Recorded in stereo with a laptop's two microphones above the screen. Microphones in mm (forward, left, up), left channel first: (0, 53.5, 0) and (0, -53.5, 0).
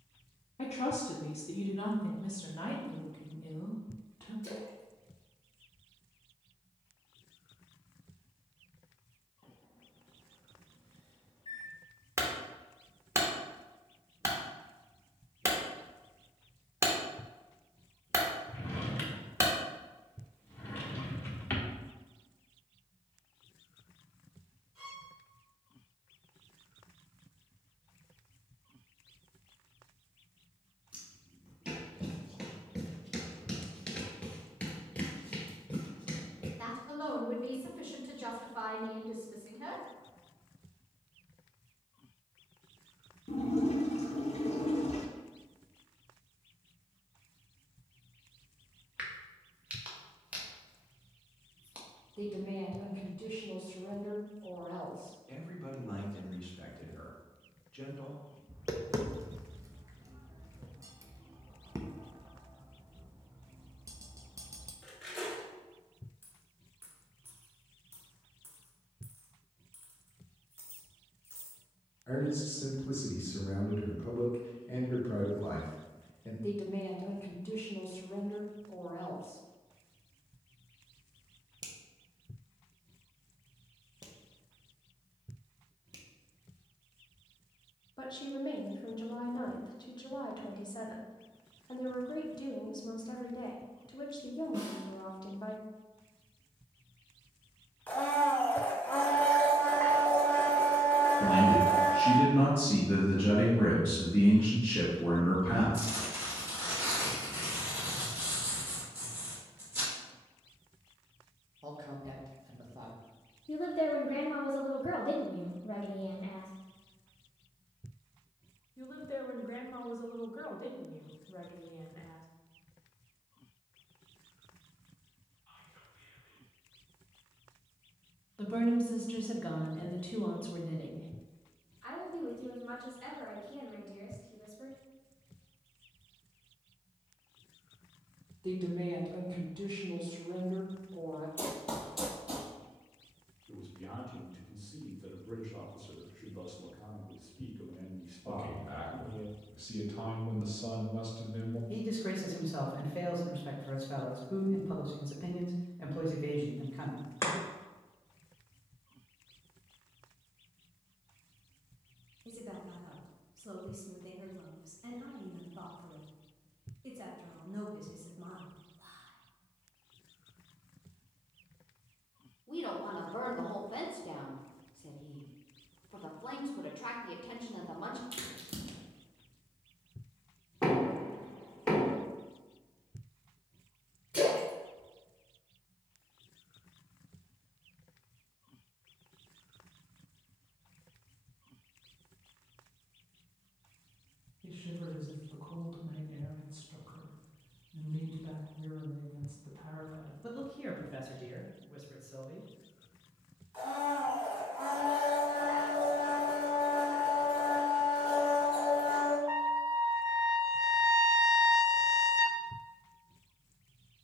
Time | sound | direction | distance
0.6 | a woman speaking | 65° left (ahead or behind) | 0.5 m
4.4 | a splash | 25° left (ahead or behind) | 1.2 m
9.4 | a microwave | 50° left (ahead or behind) | 1.0 m
12.2 | a clunk | 25° right (ahead or behind) | 0.7 m
18.5 | a drawer | 20° left (ahead or behind) | 1.0 m
24.8 | a violin | centre (ahead or behind) | 2.0 m
30.9 | footsteps | 10° right (ahead or behind) | 1.7 m
36.6 | a woman speaking | 15° right (ahead or behind) | 1.5 m
43.3 | a splash | 70° left (ahead or behind) | 0.6 m
49.0 | a crack | 10° right (ahead or behind) | 0.8 m
52.2 | a woman speaking | 20° left (ahead or behind) | 1.5 m
55.3 | a man speaking | 10° left (ahead or behind) | 1.8 m
58.5 | tapping | 30° right (ahead or behind) | 0.5 m
64.8 | cutlery clinking | centre (ahead or behind) | 1.9 m
66.2 | a dropped coin | 20° right (ahead or behind) | 1.1 m
72.1 | a man speaking | 20° left (ahead or behind) | 1.2 m
76.4 | a woman speaking | 20° left (ahead or behind) | 1.3 m
81.6 | a finger snap | 35° right (ahead or behind) | 0.6 m
88.0 | a woman speaking | 40° left (ahead or behind) | 0.7 m
94.5 | a snare drum | 30° right (ahead or behind) | 1.8 m
97.9 | a blender | 15° left (ahead or behind) | 0.8 m
101.2 | a man speaking | 20° left (ahead or behind) | 2.0 m
105.7 | tearing paper | 20° right (ahead or behind) | 2 m
111.6 | a man speaking | 30° right (ahead or behind) | 0.8 m
113.5 | a woman speaking | 55° left (ahead or behind) | 0.6 m
118.8 | a woman speaking | 25° left (ahead or behind) | 1.0 m
125.5 | whispering | 15° left (ahead or behind) | 1.3 m
128.4 | a woman speaking | 10° left (ahead or behind) | 1.3 m
131.8 | a woman speaking | 5° left (ahead or behind) | 1.7 m
138.4 | a woman speaking | 40° right (ahead or behind) | 0.9 m
141.4 | running footsteps | 20° left (ahead or behind) | 1.1 m
143.5 | a man speaking | centre (ahead or behind) | 1.8 m
148.2 | a man speaking | 25° right (ahead or behind) | 1.7 m
151.7 | a man speaking | 20° left (ahead or behind) | 1.6 m
157.2 | chopping | 25° left (ahead or behind) | 1.1 m
162.2 | a woman speaking | 35° right (ahead or behind) | 1.4 m
168.8 | whispering | 20° right (ahead or behind) | 0.7 m
172.5 | a woman speaking | 50° left (ahead or behind) | 0.8 m
178.1 | a crack | 60° right (ahead or behind) | 0.7 m
180.6 | knocking | 10° left (ahead or behind) | 1.7 m
184.1 | a splash | 10° right (ahead or behind) | 1.4 m
194.4 | a woman speaking | 50° right (ahead or behind) | 1.2 m
200.2 | a man speaking | 5° right (ahead or behind) | 0.6 m
203.5 | a blender | 15° right (ahead or behind) | 1.8 m
209.3 | a trumpet | 25° right (ahead or behind) | 0.6 m